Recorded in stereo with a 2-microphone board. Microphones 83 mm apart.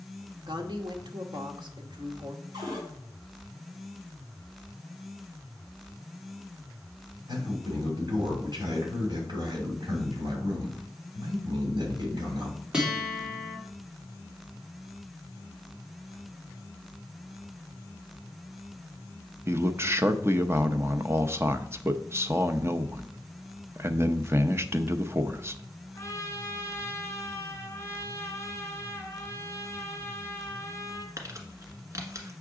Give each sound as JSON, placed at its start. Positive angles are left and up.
{"t": 0.5, "sound": "a woman speaking", "side_deg": -60, "distance_m": 1.2}
{"t": 2.5, "sound": "a cupboard door", "side_deg": -50, "distance_m": 3.5}
{"t": 7.3, "sound": "a man speaking", "side_deg": -65, "distance_m": 3.0}
{"t": 12.7, "sound": "a guitar", "side_deg": -10, "distance_m": 2.5}
{"t": 19.5, "sound": "a man speaking", "side_deg": -30, "distance_m": 0.5}
{"t": 26.0, "sound": "a trumpet", "side_deg": 35, "distance_m": 2.5}
{"t": 31.2, "sound": "crumpling", "side_deg": -40, "distance_m": 1.5}